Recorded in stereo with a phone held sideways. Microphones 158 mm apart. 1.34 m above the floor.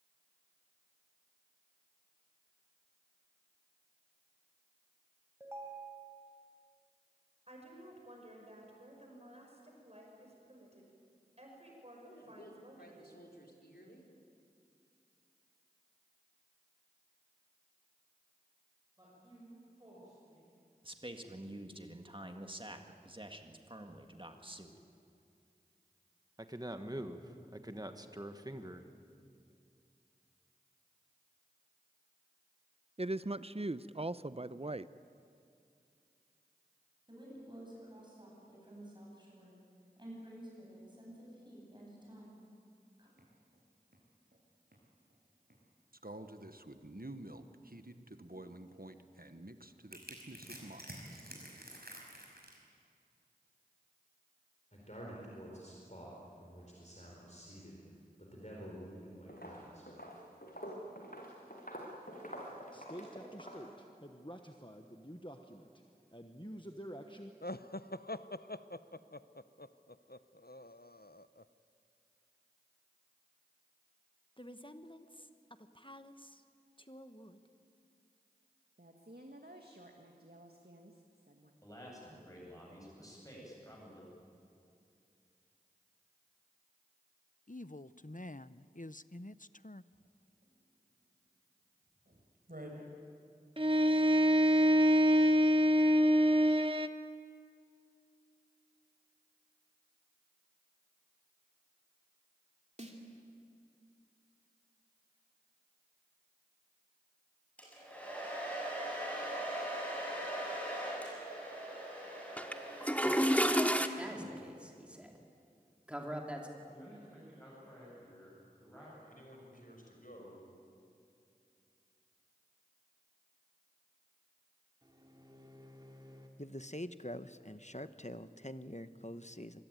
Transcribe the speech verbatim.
I do not wonder that where the monastic life is primitive, every order Yeah, finds Wolf cried the learning. soldiers eagerly. Spacemen used it in tying the sack of possessions firmly to Doc's suit. I could not move. I could not stir a finger. It is much used also by the white. The wind blows across softly from the south shore, and brings with it scents of heath and thyme. Scald this with new milk heated to the boiling point and mixed to the thickness of mine. I darted towards a spot from which the sound proceeded, but the devil eluded my grasp. State after state had ratified the new document, and news of their action... The resemblance of a palace to a wood. That's the end of those short-necked yellowskins, said one. The last of the great lobbies was space, probably. Evil to man is in its turn. Right. Cover up that... Any tiny outcry I hear, the wrath of anyone who cares to go. Give the sage grouse and sharp-tail ten-year closed season.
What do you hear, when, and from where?
5.4 s a ringtone: 15° right (ahead or behind), 3.5 m
7.5 s a woman speaking: 40° right (ahead or behind), 6 m
12.0 s a woman speaking: 85° left, 4.5 m
19.0 s a woman speaking: 25° right (ahead or behind), 6.5 m
20.8 s a man speaking: 30° right (ahead or behind), 1.8 m
26.4 s a man speaking: 25° right (ahead or behind), 1.5 m
33.0 s a woman speaking: 40° right (ahead or behind), 0.5 m
37.1 s a woman speaking: 30° right (ahead or behind), 10 m
43.2 s footsteps: 70° right (ahead or behind), 7 m; by 45.6 s 75° right (ahead or behind), 8.5 m
45.9 s a man speaking: 65° right (ahead or behind), 1.3 m
49.9 s crushing: 85° right, 5.5 m
54.7 s a man speaking: 45° left (ahead or behind), 4.5 m
59.3 s footsteps: 75° left (ahead or behind), 4.5 m; by 63.7 s 45° left (ahead or behind), 6.5 m
62.7 s a man speaking: 30° left (ahead or behind), 1.1 m
67.4 s laughter: 75° left (ahead or behind), 0.6 m
74.4 s a woman speaking: 30° left (ahead or behind), 1.2 m
78.8 s a woman speaking: 85° right, 1.7 m
81.6 s a man speaking: 20° left (ahead or behind), 9 m
87.5 s a woman speaking: 55° left (ahead or behind), 0.6 m
89.9 s writing: 65° right (ahead or behind), 3.5 m
93.6 s a violin: 35° right (ahead or behind), 0.8 m
102.8 s a snare drum: 45° right (ahead or behind), 2.5 m
107.6 s a hair dryer: 10° left (ahead or behind), 7.5 m
112.4 s a toilet flushing: 10° left (ahead or behind), 1.2 m
114.0 s a man speaking: 5° right (ahead or behind), 2.5 m
116.6 s a man speaking: 15° left (ahead or behind), 7.5 m
119.1 s a man speaking: 60° left (ahead or behind), 6 m
124.8 s a microwave: 25° right (ahead or behind), 2 m
126.4 s a man speaking: 45° left (ahead or behind), 0.8 m